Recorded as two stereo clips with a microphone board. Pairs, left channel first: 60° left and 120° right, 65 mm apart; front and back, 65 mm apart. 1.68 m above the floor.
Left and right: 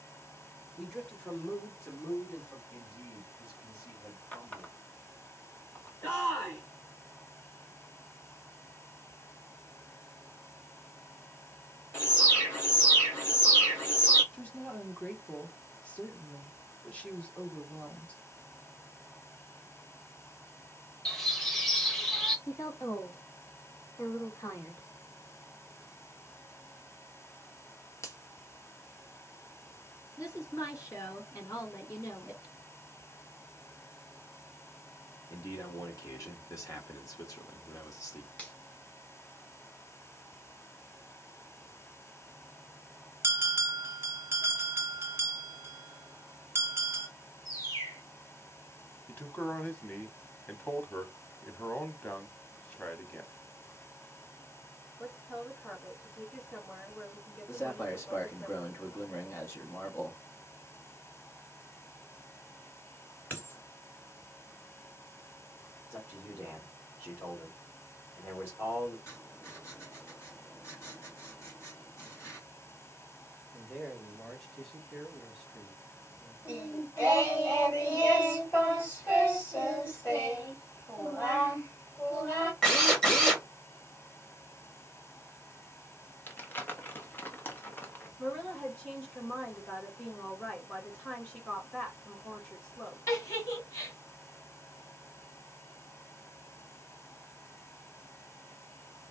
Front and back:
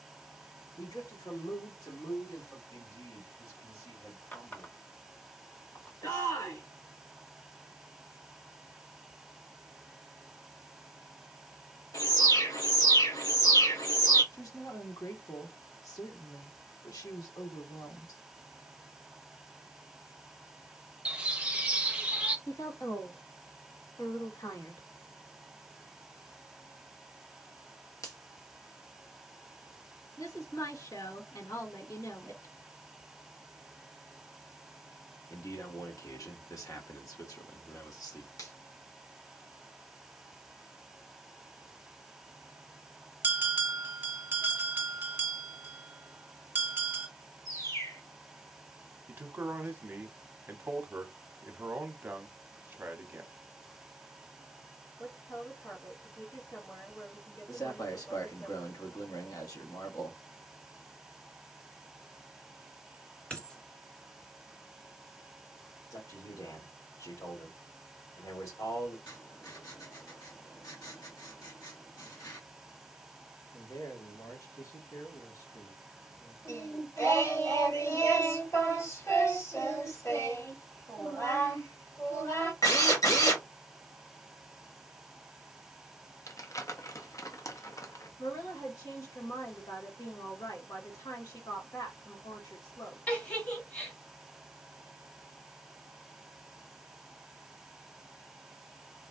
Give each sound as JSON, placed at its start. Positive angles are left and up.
{"t": 0.8, "sound": "a man speaking", "azimuth_deg": -30, "distance_m": 1.2}
{"t": 2.7, "sound": "a man speaking", "azimuth_deg": 25, "distance_m": 1.6}
{"t": 4.3, "sound": "a running tap", "azimuth_deg": 20, "distance_m": 0.8}
{"t": 6.0, "sound": "a shout", "azimuth_deg": 10, "distance_m": 2.5}
{"t": 11.9, "sound": "an alarm", "azimuth_deg": 5, "distance_m": 2.5}
{"t": 14.3, "sound": "a woman speaking", "azimuth_deg": -10, "distance_m": 1.2}
{"t": 21.1, "sound": "a bird", "azimuth_deg": 135, "distance_m": 0.8}
{"t": 22.5, "sound": "a woman speaking", "azimuth_deg": 25, "distance_m": 1.2}
{"t": 28.0, "sound": "a finger snap", "azimuth_deg": 25, "distance_m": 0.9}
{"t": 30.2, "sound": "a woman speaking", "azimuth_deg": 25, "distance_m": 2.5}
{"t": 35.3, "sound": "a man speaking", "azimuth_deg": 25, "distance_m": 1.4}
{"t": 38.4, "sound": "a finger snap", "azimuth_deg": -5, "distance_m": 1.6}
{"t": 43.2, "sound": "a bell", "azimuth_deg": -140, "distance_m": 0.8}
{"t": 47.5, "sound": "a bird", "azimuth_deg": 30, "distance_m": 1.4}
{"t": 49.1, "sound": "a man speaking", "azimuth_deg": 120, "distance_m": 0.8}
{"t": 55.0, "sound": "a woman speaking", "azimuth_deg": -10, "distance_m": 2.5}
{"t": 57.5, "sound": "a man speaking", "azimuth_deg": 10, "distance_m": 1.4}
{"t": 63.3, "sound": "a dropped coin", "azimuth_deg": 45, "distance_m": 1.8}
{"t": 65.9, "sound": "a man speaking", "azimuth_deg": 5, "distance_m": 2.0}
{"t": 69.1, "sound": "writing", "azimuth_deg": 10, "distance_m": 1.6}
{"t": 73.5, "sound": "a man speaking", "azimuth_deg": -25, "distance_m": 1.6}
{"t": 76.5, "sound": "singing", "azimuth_deg": 20, "distance_m": 2.5}
{"t": 82.6, "sound": "a drill", "azimuth_deg": -20, "distance_m": 1.5}
{"t": 86.3, "sound": "crumpling", "azimuth_deg": 5, "distance_m": 0.7}
{"t": 88.2, "sound": "a woman speaking", "azimuth_deg": -10, "distance_m": 1.9}
{"t": 93.1, "sound": "a giggle", "azimuth_deg": 60, "distance_m": 1.5}